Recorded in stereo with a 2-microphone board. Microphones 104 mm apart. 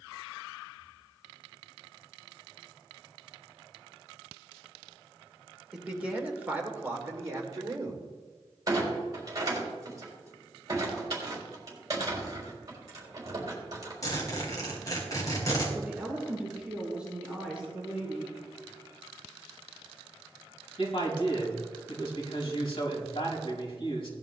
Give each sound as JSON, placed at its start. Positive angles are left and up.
{"t": 5.7, "sound": "a man speaking", "side_deg": -10, "distance_m": 2.5}
{"t": 8.7, "sound": "a clunk", "side_deg": -35, "distance_m": 4.0}
{"t": 14.0, "sound": "a zipper", "side_deg": 35, "distance_m": 4.0}
{"t": 15.8, "sound": "a woman speaking", "side_deg": -10, "distance_m": 3.0}
{"t": 20.8, "sound": "a man speaking", "side_deg": 55, "distance_m": 4.5}